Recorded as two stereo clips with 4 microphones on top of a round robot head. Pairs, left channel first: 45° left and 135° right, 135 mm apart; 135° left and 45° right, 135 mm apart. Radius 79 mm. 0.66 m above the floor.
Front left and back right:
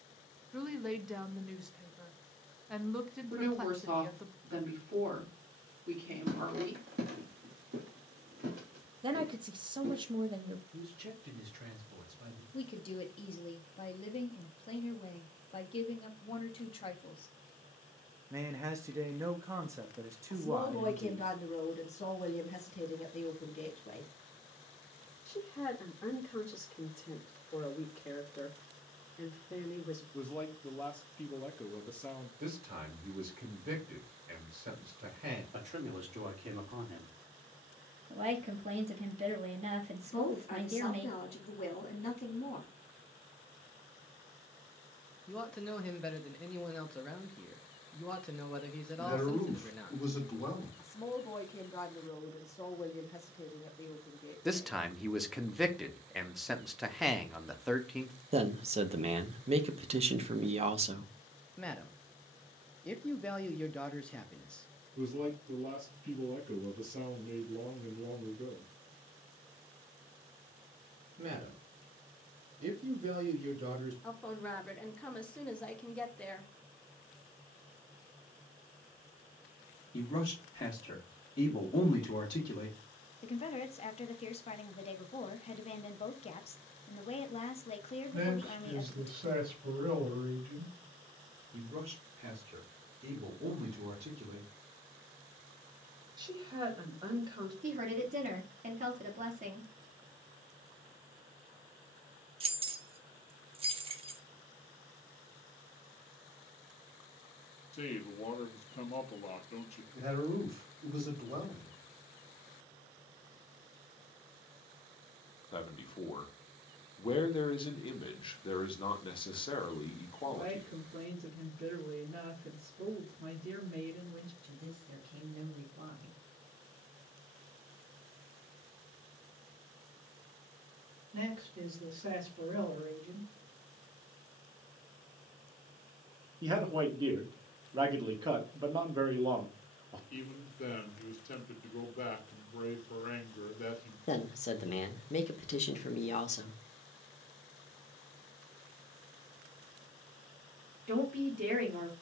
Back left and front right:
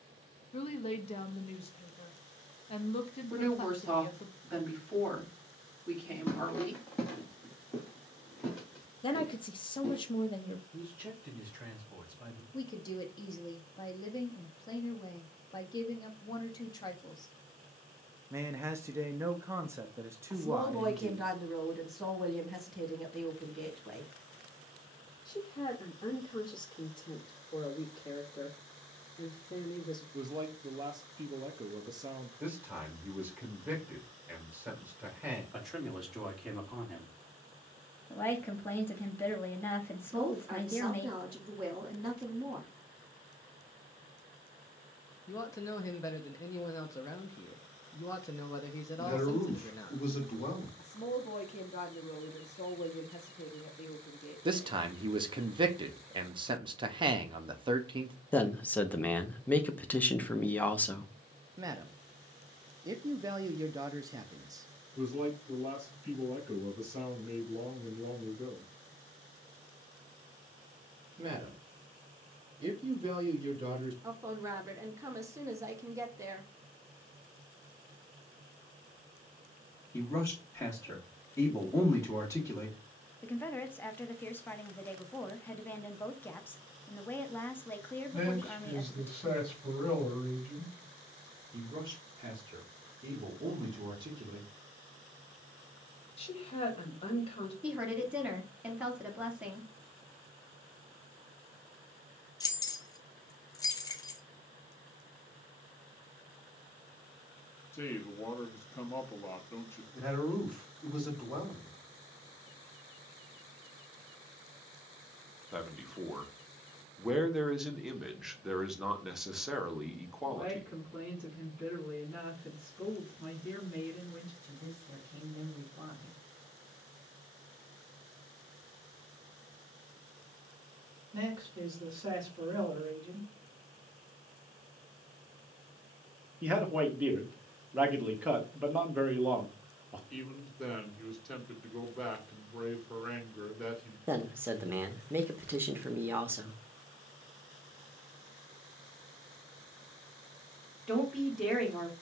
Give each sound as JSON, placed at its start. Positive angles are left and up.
{"t": 0.5, "sound": "a woman speaking", "azimuth_deg": 140, "distance_m": 0.8}
{"t": 3.3, "sound": "a woman speaking", "azimuth_deg": -120, "distance_m": 3.5}
{"t": 6.3, "sound": "footsteps", "azimuth_deg": -150, "distance_m": 0.9}
{"t": 9.0, "sound": "a woman speaking", "azimuth_deg": 180, "distance_m": 0.7}
{"t": 10.7, "sound": "a man speaking", "azimuth_deg": -120, "distance_m": 3.5}
{"t": 12.5, "sound": "a woman speaking", "azimuth_deg": 85, "distance_m": 0.9}
{"t": 18.3, "sound": "a man speaking", "azimuth_deg": -95, "distance_m": 0.5}
{"t": 20.3, "sound": "a woman speaking", "azimuth_deg": 45, "distance_m": 1.7}
{"t": 25.2, "sound": "a woman speaking", "azimuth_deg": 110, "distance_m": 1.2}
{"t": 30.1, "sound": "a man speaking", "azimuth_deg": -25, "distance_m": 0.6}
{"t": 32.4, "sound": "a man speaking", "azimuth_deg": -120, "distance_m": 3.0}
{"t": 35.5, "sound": "a man speaking", "azimuth_deg": -135, "distance_m": 1.7}
{"t": 38.1, "sound": "a woman speaking", "azimuth_deg": -155, "distance_m": 1.1}
{"t": 40.1, "sound": "a woman speaking", "azimuth_deg": 20, "distance_m": 1.3}
{"t": 45.3, "sound": "a man speaking", "azimuth_deg": 115, "distance_m": 0.6}
{"t": 49.0, "sound": "a man speaking", "azimuth_deg": 105, "distance_m": 1.5}
{"t": 50.8, "sound": "a woman speaking", "azimuth_deg": 110, "distance_m": 1.0}
{"t": 54.5, "sound": "a man speaking", "azimuth_deg": -50, "distance_m": 0.6}
{"t": 58.3, "sound": "a man speaking", "azimuth_deg": -150, "distance_m": 0.6}
{"t": 61.6, "sound": "a man speaking", "azimuth_deg": -30, "distance_m": 0.5}
{"t": 65.0, "sound": "a man speaking", "azimuth_deg": -115, "distance_m": 3.0}
{"t": 71.2, "sound": "a man speaking", "azimuth_deg": -100, "distance_m": 3.0}
{"t": 74.0, "sound": "a woman speaking", "azimuth_deg": -25, "distance_m": 0.9}
{"t": 79.9, "sound": "a man speaking", "azimuth_deg": 75, "distance_m": 1.2}
{"t": 83.2, "sound": "a woman speaking", "azimuth_deg": 65, "distance_m": 0.7}
{"t": 88.1, "sound": "a man speaking", "azimuth_deg": -130, "distance_m": 2.5}
{"t": 91.5, "sound": "a man speaking", "azimuth_deg": -95, "distance_m": 2.5}
{"t": 96.2, "sound": "a woman speaking", "azimuth_deg": 170, "distance_m": 1.3}
{"t": 97.6, "sound": "a woman speaking", "azimuth_deg": -125, "distance_m": 1.6}
{"t": 102.4, "sound": "keys jangling", "azimuth_deg": -170, "distance_m": 0.6}
{"t": 107.7, "sound": "a man speaking", "azimuth_deg": 70, "distance_m": 0.8}
{"t": 109.9, "sound": "a man speaking", "azimuth_deg": -125, "distance_m": 3.5}
{"t": 115.5, "sound": "a man speaking", "azimuth_deg": 40, "distance_m": 0.8}
{"t": 120.2, "sound": "a woman speaking", "azimuth_deg": -125, "distance_m": 3.5}
{"t": 124.4, "sound": "a woman speaking", "azimuth_deg": -110, "distance_m": 3.5}
{"t": 131.1, "sound": "a man speaking", "azimuth_deg": -100, "distance_m": 3.0}
{"t": 136.4, "sound": "a man speaking", "azimuth_deg": -115, "distance_m": 1.1}
{"t": 140.1, "sound": "a man speaking", "azimuth_deg": 50, "distance_m": 1.1}
{"t": 144.1, "sound": "a man speaking", "azimuth_deg": 30, "distance_m": 0.7}
{"t": 150.9, "sound": "a woman speaking", "azimuth_deg": -135, "distance_m": 1.8}